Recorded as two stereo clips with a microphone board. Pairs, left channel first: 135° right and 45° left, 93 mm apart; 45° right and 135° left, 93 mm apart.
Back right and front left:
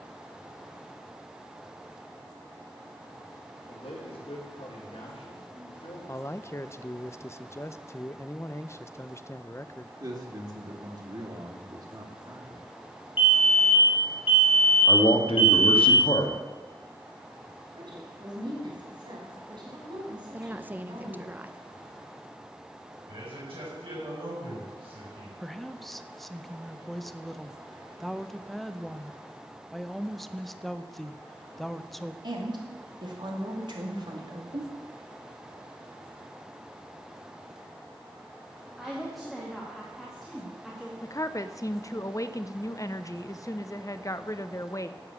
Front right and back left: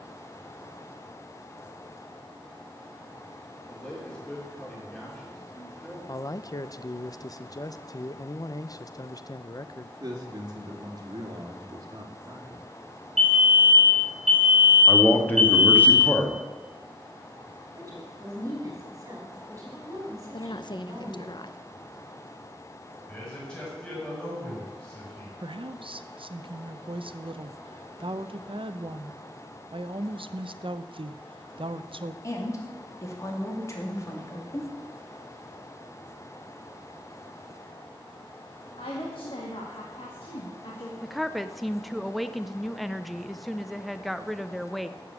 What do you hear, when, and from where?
3.7 s a man speaking: 125° right, 3 m
6.1 s a man speaking: 80° right, 0.5 m
10.0 s a man speaking: 90° left, 2.5 m
13.2 s a fire alarm: 135° right, 3 m
14.9 s a man speaking: 115° right, 2.0 m
17.8 s a woman speaking: 80° left, 4.5 m
20.3 s a woman speaking: 25° right, 0.7 m
23.1 s a man speaking: 35° left, 7.5 m
25.4 s a woman speaking: 140° left, 0.6 m
32.2 s a woman speaking: 10° left, 2.5 m
38.8 s a woman speaking: 45° right, 2 m
41.0 s a woman speaking: 135° right, 0.6 m